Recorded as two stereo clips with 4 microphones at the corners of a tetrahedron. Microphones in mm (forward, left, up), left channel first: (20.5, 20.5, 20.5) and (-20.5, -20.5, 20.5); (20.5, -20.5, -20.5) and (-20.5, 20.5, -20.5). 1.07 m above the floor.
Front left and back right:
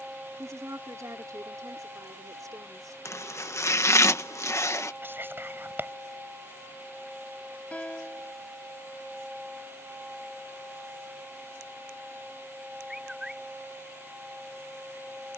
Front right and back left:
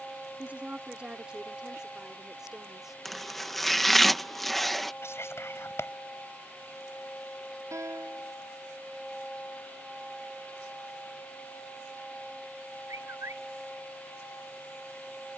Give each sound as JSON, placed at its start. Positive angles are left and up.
{"t": 0.4, "sound": "a woman speaking", "azimuth_deg": -165}
{"t": 3.0, "sound": "chopping", "azimuth_deg": 40}
{"t": 5.0, "sound": "whispering", "azimuth_deg": -85}
{"t": 7.7, "sound": "a piano", "azimuth_deg": 110}
{"t": 12.9, "sound": "a bird", "azimuth_deg": 145}